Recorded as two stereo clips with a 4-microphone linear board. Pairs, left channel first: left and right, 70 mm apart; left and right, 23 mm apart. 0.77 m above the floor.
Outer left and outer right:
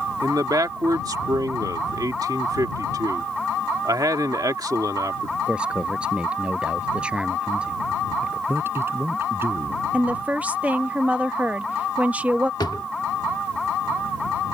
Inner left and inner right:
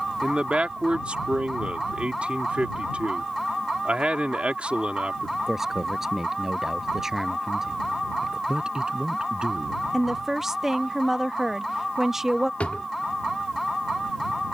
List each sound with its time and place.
0.2 s a man speaking: 65° right (ahead or behind)
5.5 s a man speaking: 15° right (ahead or behind)
8.5 s a man speaking: 35° right (ahead or behind)
9.9 s a woman speaking: 20° right (ahead or behind)
12.6 s a drawer: 75° left (ahead or behind)